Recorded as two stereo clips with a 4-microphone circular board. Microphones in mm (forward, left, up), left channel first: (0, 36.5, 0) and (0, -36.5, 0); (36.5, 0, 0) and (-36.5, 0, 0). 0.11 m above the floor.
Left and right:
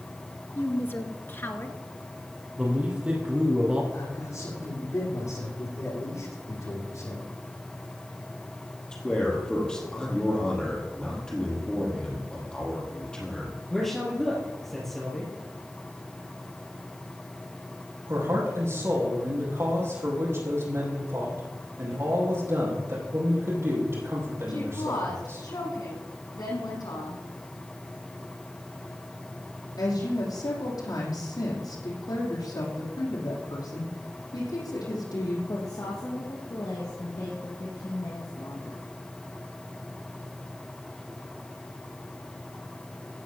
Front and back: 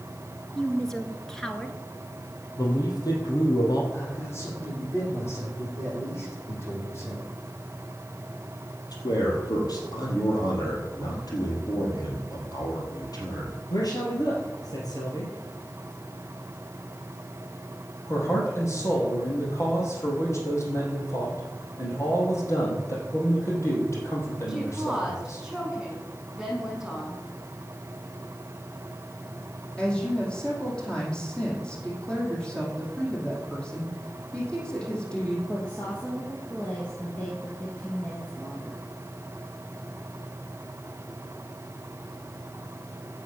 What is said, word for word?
You miserable coward. Believe that grew of all. I got something to defend myself with at least, he told himself. Swear first on your honor not to inform him of our return. Where shall we look? Said Sylvie. Her heart and soul were in the cause for which those men had fought, and all was done that woman could do to comfort them in their sufferings. She paused, choking, then went on. As you have several times since declared yourself the friend of that person, he thinks it his duty. Put the saucer with the fillets and bake for fifteen minutes longer.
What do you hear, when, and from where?
0.6 s a woman speaking: 75° left, 1.6 m
2.6 s a man speaking: 15° right, 3.5 m
3.9 s a man speaking: 50° left, 6.5 m
8.9 s a man speaking: 10° left, 4.5 m
13.7 s a man speaking: 5° left, 3 m
18.1 s a man speaking: 45° right, 5.5 m
24.5 s a woman speaking: 95° left, 5.5 m
29.8 s a woman speaking: 80° left, 4.5 m
35.5 s a woman speaking: 65° left, 3 m